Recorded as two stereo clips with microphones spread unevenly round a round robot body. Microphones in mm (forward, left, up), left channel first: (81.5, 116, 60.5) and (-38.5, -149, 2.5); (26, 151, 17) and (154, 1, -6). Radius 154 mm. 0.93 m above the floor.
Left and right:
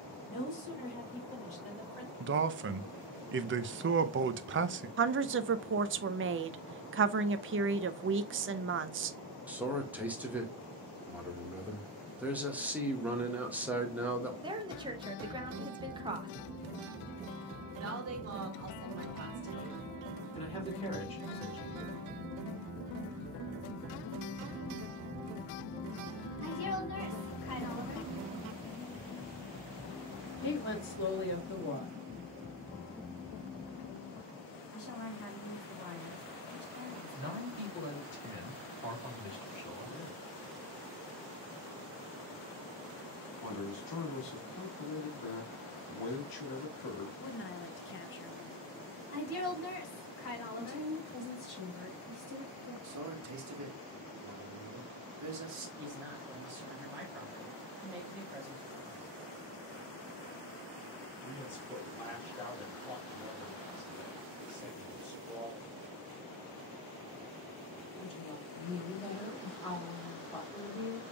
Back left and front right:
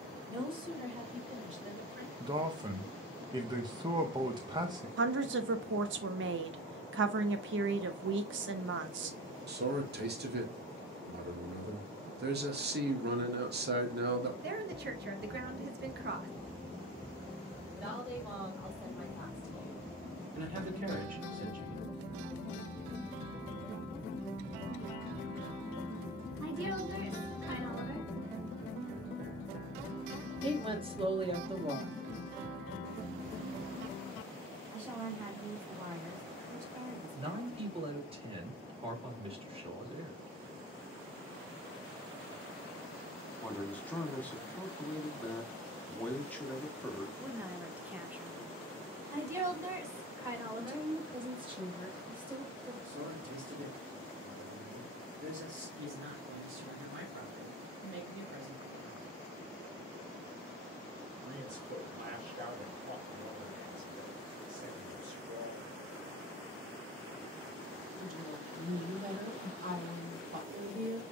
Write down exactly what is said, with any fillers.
No sooner had he finished than the prince... Often, if they saw a boat passing... Hundreds of reports were made, covering a period of weeks and months. Saw a taste of it, muttered another. There's a sea running outside now that... There in the churchyard, the ground has been crossed. And all day long, I'll send my thoughts to you. Can I have the carriage? Said Jupiter. My dear old nurse, cried Oliver. Kate went slowly up the walk. I shall learn how to use the wires. Which carriage? Nine people out of ten are on Mister Shaw there. When the astronomers had calculated that when it should have occurred. Wouldn't I like to capture him? My dear old nurse, cried Oliver. In the prison's chamber, he stood at the door. Saw a taste of it. Business is not going to surrender my property and make me a present. Green's foot lashed out and caught the other man's leg, sending him sprawling. Would you like me to know how one butler here?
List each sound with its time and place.
0.3 s a woman speaking: 20° left, 4.5 m; by 2.1 s 10° right, 4.5 m
2.2 s a man speaking: 110° right, 0.5 m
5.0 s a woman speaking: 70° right, 0.5 m
9.5 s a man speaking: 35° right, 1.4 m
14.4 s a woman speaking: 50° right, 0.9 m
17.8 s a woman speaking: 135° right, 1.7 m
20.4 s a man speaking: 5° right, 3 m
26.4 s a woman speaking: 25° left, 4 m
30.4 s a woman speaking: 10° left, 1.6 m
34.7 s a woman speaking: 20° left, 3 m
37.1 s a man speaking: 10° left, 3 m
43.4 s a man speaking: 45° left, 1.3 m
47.2 s a woman speaking: 20° left, 1.0 m
49.1 s a woman speaking: 25° left, 3 m
50.6 s a woman speaking: 20° left, 4 m
52.8 s a man speaking: 105° right, 1.8 m
55.8 s a man speaking: 35° right, 1.4 m
61.2 s a man speaking: 20° right, 3.5 m
68.0 s a woman speaking: 10° right, 3.5 m